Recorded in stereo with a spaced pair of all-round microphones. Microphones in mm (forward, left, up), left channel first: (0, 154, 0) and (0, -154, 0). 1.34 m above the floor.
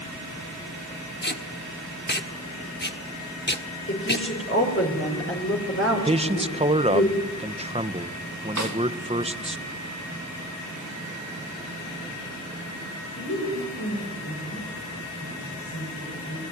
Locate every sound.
1.2 s tape being pulled: 30° left (ahead or behind), 1.4 m
3.9 s a woman speaking: 40° left (ahead or behind), 5 m
6.0 s a man speaking: 20° right (ahead or behind), 1.1 m
8.6 s a snare drum: 55° right (ahead or behind), 3 m
13.2 s a woman speaking: 50° left (ahead or behind), 7.5 m